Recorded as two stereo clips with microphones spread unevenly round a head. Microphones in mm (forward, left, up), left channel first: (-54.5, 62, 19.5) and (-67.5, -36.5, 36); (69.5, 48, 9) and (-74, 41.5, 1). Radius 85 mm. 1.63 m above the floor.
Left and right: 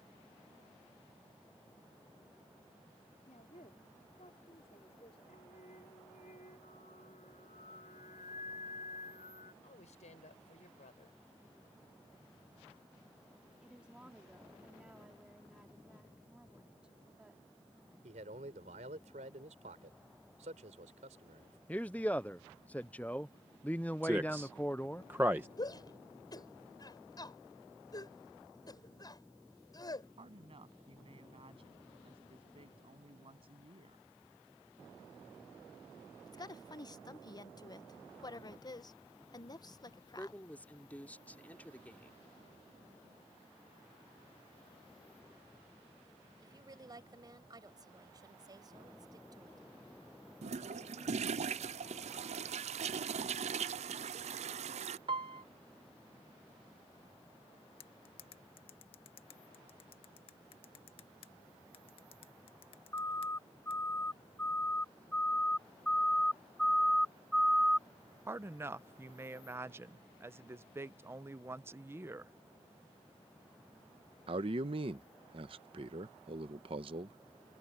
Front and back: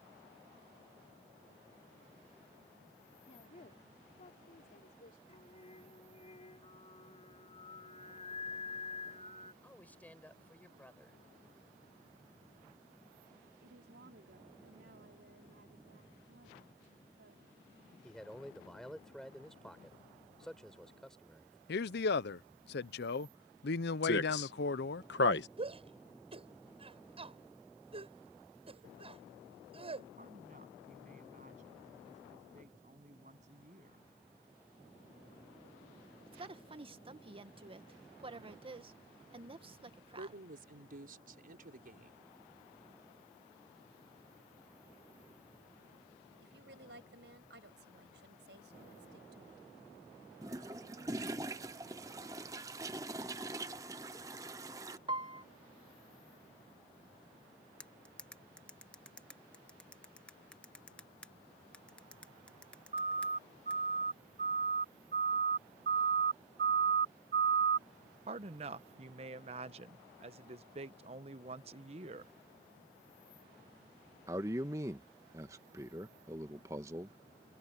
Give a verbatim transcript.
Always stand up for your brother. It was long ago, and now I wear a matted black orange, but... He had only the violet thread in his pocket, such as was customary. Here's the other, said Joe, leading the way Six. down the corridor. Christ. It's got a funny stumpy end to it, whatever it is, and nips like a crab. Burgle was induced to enter the game. If you really like the man, I don't see why you shouldn't say so and stick to it. Hard enough, you may imagine, as it is baked only once a year. How do you mean? Asked Peter, a little puzzled.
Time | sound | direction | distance
3.3 | a woman speaking | 40° left | ?
5.3 | singing | 45° left | ?
9.6 | a woman speaking | 80° left | ?
13.6 | a woman speaking | 175° right | ?
18.0 | a man speaking | 85° right | ?
21.7 | a man speaking | straight ahead | ?
24.0 | a man speaking | 20° right | ?
25.6 | a shout | 135° left | ?
30.2 | a woman speaking | 125° right | ?
36.3 | a woman speaking | 130° left | ?
40.2 | a woman speaking | 160° left | ?
46.4 | a woman speaking | 145° right | ?
50.4 | a toilet flushing | 105° right | ?
55.1 | a piano | 115° right | ?
57.8 | cutlery clinking | 80° left | ?
62.9 | a siren | 145° left | ?
68.3 | a woman speaking | 140° right | ?
74.3 | a man speaking | 105° right | ?